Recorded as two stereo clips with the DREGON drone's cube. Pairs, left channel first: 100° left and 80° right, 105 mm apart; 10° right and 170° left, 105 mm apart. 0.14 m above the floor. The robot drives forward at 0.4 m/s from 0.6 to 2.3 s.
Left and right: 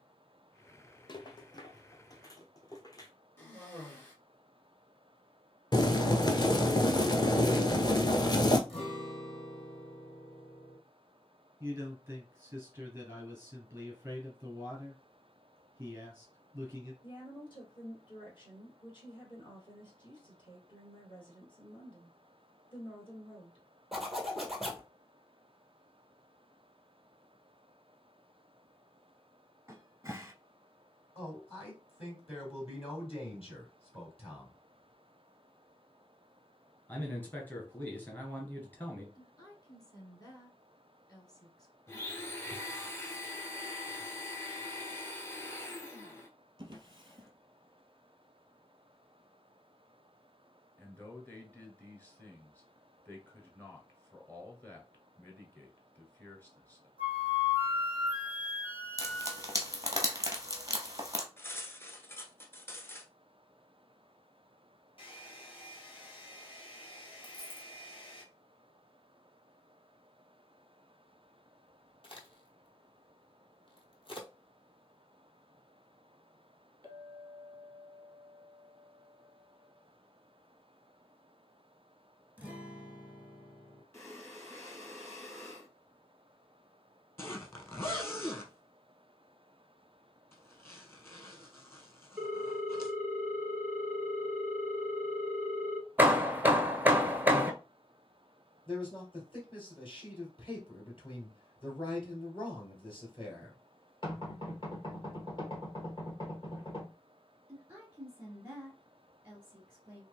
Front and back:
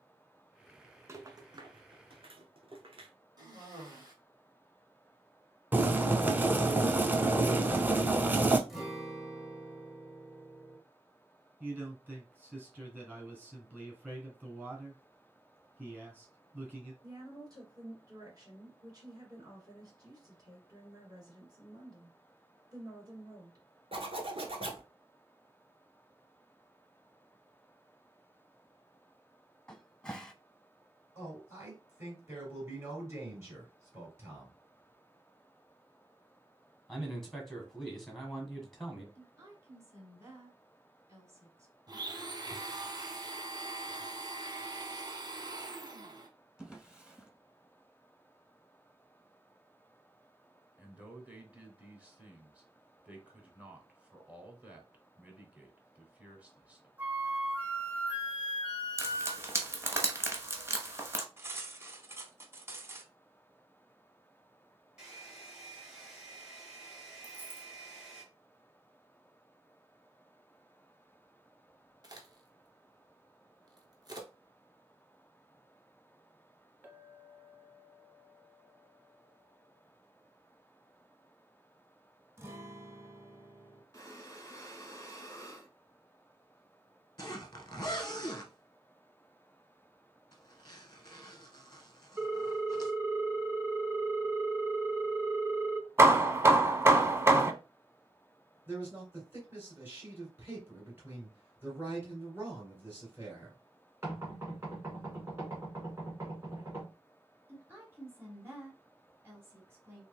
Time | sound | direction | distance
1.1 | a rattle | 115° left | 0.6 m
3.4 | a cough | 160° left | 2 m
5.7 | boiling | 105° left | 0.6 m
8.7 | a guitar | 85° left | 1.8 m
11.6 | a man speaking | 130° right | 2 m
17.0 | a woman speaking | 125° left | 2.5 m
23.9 | a zipper | 165° right | 1.0 m
29.7 | a cupboard door | 85° right | 0.6 m
31.1 | a man speaking | 110° left | 2.5 m
36.9 | a man speaking | 70° left | 1.4 m
39.1 | a woman speaking | 120° left | 1.4 m
41.9 | a blender | 150° left | 0.8 m
46.6 | a drawer | 110° right | 0.9 m
50.8 | a man speaking | 125° left | 1.1 m
57.0 | a flute | 100° left | 1.3 m
59.0 | frying | 125° right | 1.0 m
61.4 | cutlery clinking | 135° left | 0.7 m
65.0 | a hair dryer | 85° left | 1.6 m
67.2 | a dropped coin | 65° left | 1.1 m
72.0 | a crack | 125° left | 1.0 m
76.8 | a clink | 120° right | 1.0 m
82.4 | a guitar | 140° right | 0.9 m
83.9 | breathing | 45° left | 1.2 m
87.2 | a zipper | 35° left | 0.8 m
92.2 | a ringtone | 135° right | 0.7 m
96.0 | hammering | 135° right | 0.6 m
98.7 | a man speaking | 105° left | 2.5 m
104.0 | knocking | 110° left | 1.7 m
107.5 | a woman speaking | 135° right | 1.6 m